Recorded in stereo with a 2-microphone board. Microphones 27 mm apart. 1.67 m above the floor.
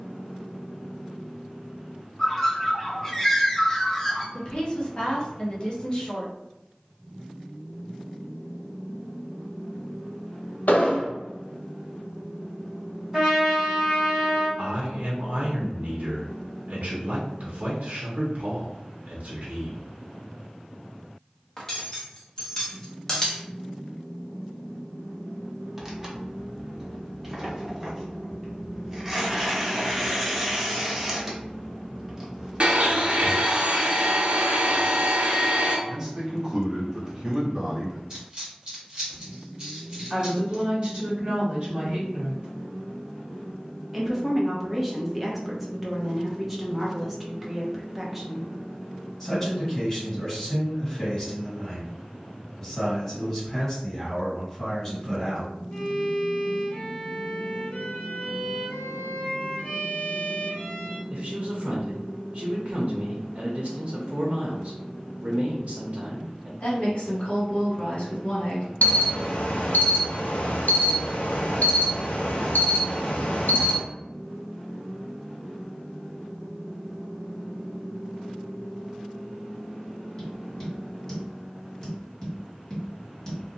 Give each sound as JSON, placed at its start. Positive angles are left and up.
{"t": 2.2, "sound": "a bird", "side_deg": 15, "distance_m": 0.6}
{"t": 4.3, "sound": "a woman speaking", "side_deg": 35, "distance_m": 0.7}
{"t": 10.7, "sound": "an explosion", "side_deg": 80, "distance_m": 0.6}
{"t": 13.1, "sound": "a trumpet", "side_deg": -15, "distance_m": 1.5}
{"t": 14.6, "sound": "a man speaking", "side_deg": -60, "distance_m": 0.6}
{"t": 21.6, "sound": "cutlery clinking", "side_deg": 15, "distance_m": 0.9}
{"t": 25.8, "sound": "tearing paper", "side_deg": -20, "distance_m": 0.7}
{"t": 32.6, "sound": "a blender", "side_deg": -50, "distance_m": 0.5}
{"t": 35.9, "sound": "a man speaking", "side_deg": -15, "distance_m": 0.8}
{"t": 38.1, "sound": "a dropped coin", "side_deg": -30, "distance_m": 1.2}
{"t": 40.1, "sound": "a woman speaking", "side_deg": -30, "distance_m": 1.0}
{"t": 43.9, "sound": "a woman speaking", "side_deg": -5, "distance_m": 0.7}
{"t": 49.2, "sound": "a man speaking", "side_deg": 15, "distance_m": 1.6}
{"t": 55.7, "sound": "a violin", "side_deg": 60, "distance_m": 0.6}
{"t": 61.1, "sound": "a man speaking", "side_deg": -55, "distance_m": 0.6}
{"t": 66.6, "sound": "a woman speaking", "side_deg": 45, "distance_m": 1.1}
{"t": 68.8, "sound": "an alarm", "side_deg": 80, "distance_m": 0.5}
{"t": 80.2, "sound": "tapping", "side_deg": 15, "distance_m": 1.8}